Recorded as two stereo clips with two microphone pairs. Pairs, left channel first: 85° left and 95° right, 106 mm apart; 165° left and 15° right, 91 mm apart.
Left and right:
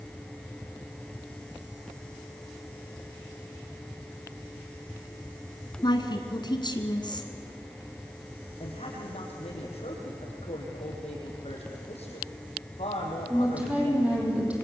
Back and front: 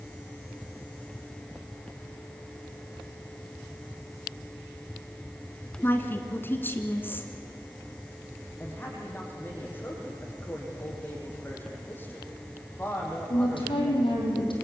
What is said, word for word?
My fate will teach you this. And have we not many trophies according to Old Lady's version of history? Far more. What time now would it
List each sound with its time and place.
5.8 s a woman speaking: 110° left, 1.9 m
8.6 s a man speaking: 100° left, 6.5 m
13.3 s a woman speaking: 175° right, 6.5 m